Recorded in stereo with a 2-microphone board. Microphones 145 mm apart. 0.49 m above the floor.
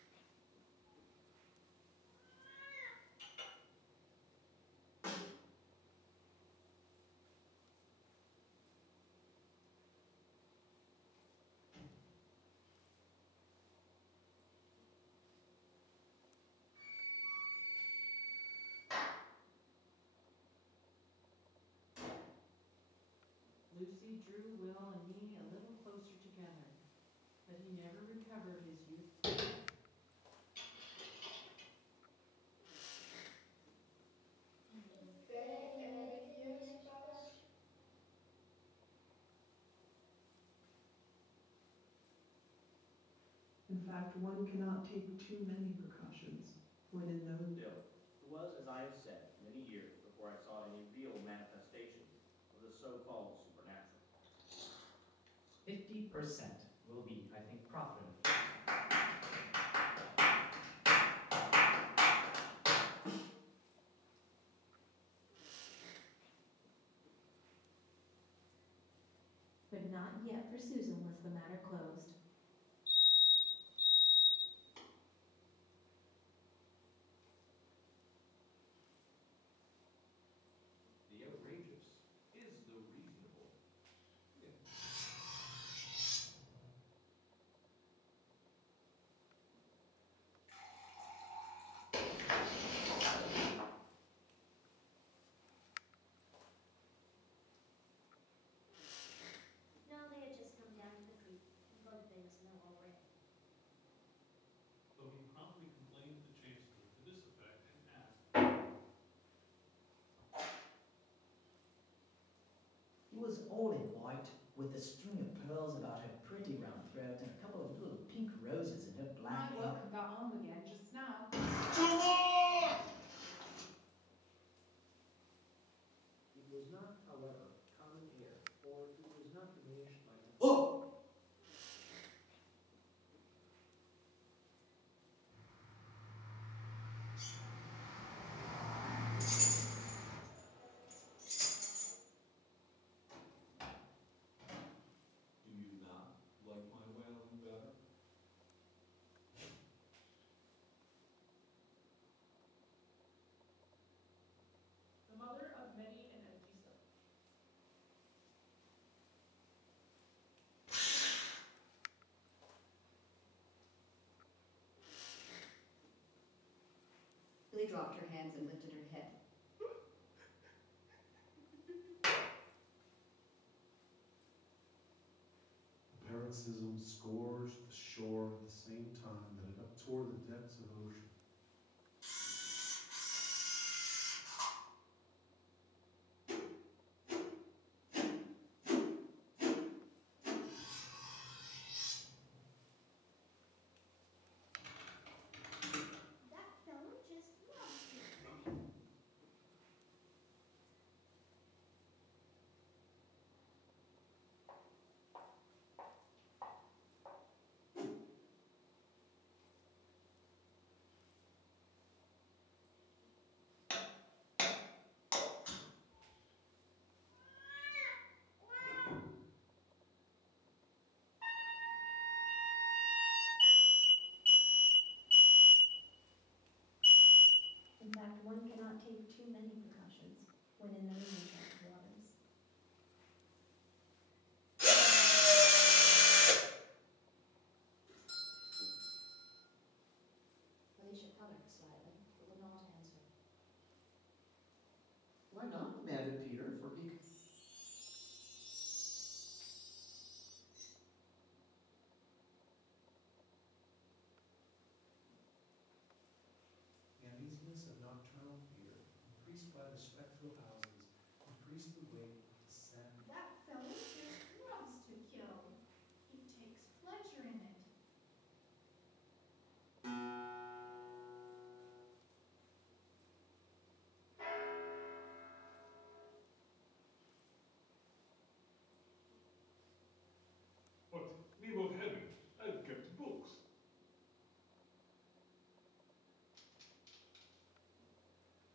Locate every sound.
0.8 s a cat meowing: 20° left (ahead or behind), 1.7 m
3.2 s a clink: 60° left (ahead or behind), 1.2 m
5.0 s a snare drum: 20° left (ahead or behind), 0.9 m
11.7 s an explosion: 5° right (ahead or behind), 0.8 m
16.8 s a flute: 30° right (ahead or behind), 0.8 m
18.9 s a clap: centre (ahead or behind), 0.8 m
22.0 s a gunshot: 5° right (ahead or behind), 1.1 m
23.7 s a woman speaking: 20° right (ahead or behind), 0.7 m
29.2 s tapping: 35° left (ahead or behind), 0.7 m
30.6 s a dropped coin: 65° left (ahead or behind), 1.2 m
34.7 s singing: 35° left (ahead or behind), 1.7 m
43.7 s a woman speaking: 25° right (ahead or behind), 1.0 m
47.5 s a man speaking: 40° left (ahead or behind), 2.0 m
54.1 s chewing: 55° left (ahead or behind), 0.6 m
55.7 s a man speaking: 20° left (ahead or behind), 1.6 m
58.2 s a clap: 35° right (ahead or behind), 1.2 m
63.0 s a snare drum: 15° left (ahead or behind), 1.1 m
69.7 s a woman speaking: 30° left (ahead or behind), 0.9 m
72.9 s a fire alarm: 15° right (ahead or behind), 1.9 m
74.8 s tapping: 25° left (ahead or behind), 2.0 m
81.1 s a man speaking: 25° left (ahead or behind), 1.1 m
84.7 s cutlery clinking: 35° right (ahead or behind), 0.7 m
90.5 s a running tap: 45° left (ahead or behind), 0.5 m
91.9 s chewing: 60° left (ahead or behind), 0.8 m
93.6 s a thud: 10° left (ahead or behind), 1.0 m
99.9 s a woman speaking: centre (ahead or behind), 1.2 m
105.0 s a man speaking: 5° left (ahead or behind), 1.5 m
108.3 s hammering: 5° left (ahead or behind), 1.7 m
110.2 s a crack: 40° right (ahead or behind), 0.6 m
113.1 s a man speaking: 25° left (ahead or behind), 0.7 m
119.2 s a woman speaking: 35° right (ahead or behind), 0.8 m
121.3 s a shout: 25° left (ahead or behind), 0.7 m
126.3 s a man speaking: 45° left (ahead or behind), 1.5 m
130.4 s a shout: 5° right (ahead or behind), 0.9 m
135.3 s a bird: 30° left (ahead or behind), 1.5 m
139.2 s keys jangling: centre (ahead or behind), 1.4 m
143.1 s a drawer: 5° right (ahead or behind), 1.2 m
145.4 s a man speaking: 50° left (ahead or behind), 1.2 m
149.3 s a whoosh: 55° right (ahead or behind), 1.0 m
155.1 s a woman speaking: 35° right (ahead or behind), 1.5 m
160.7 s a drill: 45° left (ahead or behind), 0.5 m
167.5 s a woman speaking: 10° left (ahead or behind), 0.8 m
169.6 s a giggle: 5° right (ahead or behind), 0.7 m
172.0 s a clap: centre (ahead or behind), 0.6 m
175.9 s a man speaking: 15° left (ahead or behind), 1.0 m
182.0 s a camera shutter: 25° left (ahead or behind), 0.8 m
186.3 s a whoosh: 70° right (ahead or behind), 0.9 m
190.4 s cutlery clinking: 5° left (ahead or behind), 1.8 m
194.6 s typing on a keyboard: 55° right (ahead or behind), 0.5 m
196.2 s a woman speaking: 15° right (ahead or behind), 0.7 m
198.2 s a squeak: 15° left (ahead or behind), 1.5 m
204.5 s footsteps: 50° left (ahead or behind), 0.7 m; by 207.2 s 10° right (ahead or behind), 1.3 m
207.7 s a whoosh: 30° left (ahead or behind), 1.6 m
213.7 s breaking glass: 10° left (ahead or behind), 0.7 m
215.9 s a cat meowing: 70° left (ahead or behind), 0.5 m
218.6 s a squeak: 35° left (ahead or behind), 1.1 m
221.2 s a trumpet: 15° left (ahead or behind), 1.8 m
223.4 s an alarm: 10° left (ahead or behind), 0.9 m
227.8 s a woman speaking: 10° left (ahead or behind), 1.7 m
234.6 s a drill: 15° left (ahead or behind), 1.6 m
237.9 s a doorbell: 20° right (ahead or behind), 1.4 m
240.8 s a woman speaking: 25° right (ahead or behind), 1.2 m
245.3 s a man speaking: 25° right (ahead or behind), 0.9 m
247.0 s a chime: 30° left (ahead or behind), 1.8 m
250.5 s keys jangling: 10° left (ahead or behind), 1.0 m
257.0 s a man speaking: 50° right (ahead or behind), 1.2 m
263.0 s a woman speaking: 25° left (ahead or behind), 1.1 m
269.8 s a guitar: 40° right (ahead or behind), 0.6 m
274.2 s a bell: 30° left (ahead or behind), 1.5 m
280.9 s a man speaking: 10° left (ahead or behind), 1.4 m
286.3 s a pop: 30° right (ahead or behind), 0.9 m